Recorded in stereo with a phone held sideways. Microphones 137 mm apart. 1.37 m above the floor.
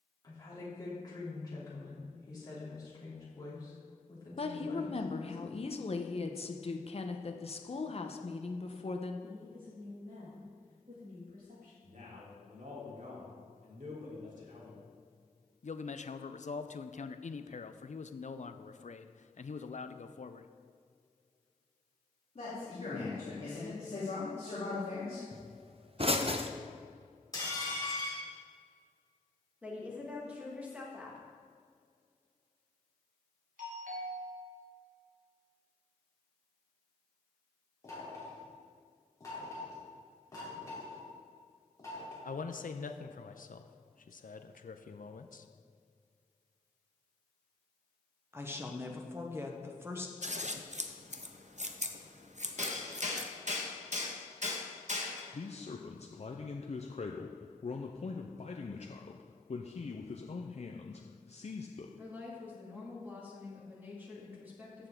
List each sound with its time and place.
0.2 s a woman speaking: 25° left (ahead or behind), 3.5 m
4.4 s a woman speaking: 45° left (ahead or behind), 0.9 m
9.2 s a woman speaking: 85° right, 2.5 m
11.8 s a man speaking: 60° right (ahead or behind), 3 m
15.6 s a man speaking: 55° left (ahead or behind), 0.5 m
22.4 s a man speaking: 45° left (ahead or behind), 3 m
25.3 s a pop: 40° right (ahead or behind), 0.6 m
27.3 s dishes clattering: 25° left (ahead or behind), 2.5 m
29.6 s a woman speaking: 10° right (ahead or behind), 1.6 m
33.6 s a doorbell: 70° right (ahead or behind), 3 m
37.8 s knocking: 20° left (ahead or behind), 3.5 m
42.2 s a man speaking: 65° left (ahead or behind), 0.6 m
48.3 s a woman speaking: 15° right (ahead or behind), 1.1 m
50.2 s scissors: 55° right (ahead or behind), 0.7 m
52.6 s hammering: 55° right (ahead or behind), 1.5 m
55.3 s a man speaking: 50° left (ahead or behind), 0.6 m
62.0 s a woman speaking: 10° right (ahead or behind), 2 m